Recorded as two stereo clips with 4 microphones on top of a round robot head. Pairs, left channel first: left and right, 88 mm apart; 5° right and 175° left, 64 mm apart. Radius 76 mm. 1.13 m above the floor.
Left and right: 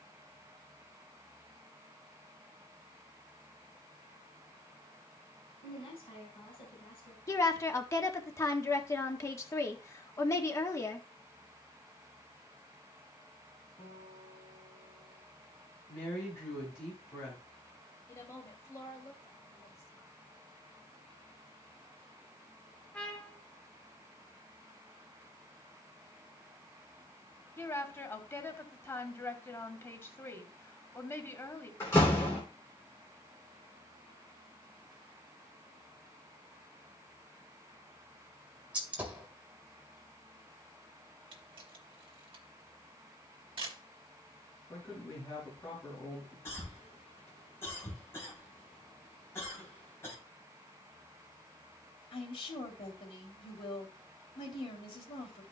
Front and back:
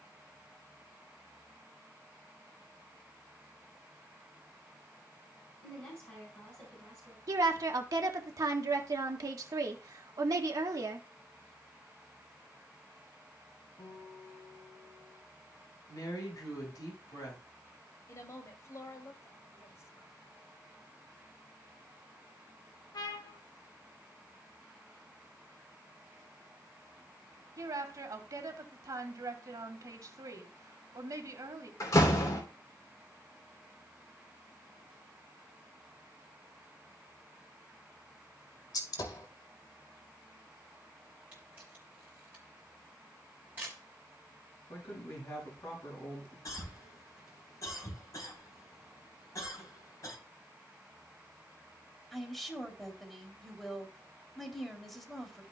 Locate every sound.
5.6 s a woman speaking: 50° left, 4.5 m
7.3 s a woman speaking: 145° left, 1.5 m
13.8 s a guitar: 40° left, 7 m
15.9 s a woman speaking: 25° left, 5 m
18.1 s a woman speaking: 35° left, 2.5 m
22.9 s a trumpet: 10° left, 1.1 m
27.6 s a woman speaking: 150° left, 2.5 m
31.8 s a door slam: 30° left, 3 m
38.7 s a gunshot: 15° right, 1.9 m
41.3 s a camera shutter: 110° right, 1.8 m
44.7 s a man speaking: 30° left, 5.5 m
46.5 s a cough: 30° left, 4 m
52.1 s a woman speaking: 80° left, 3 m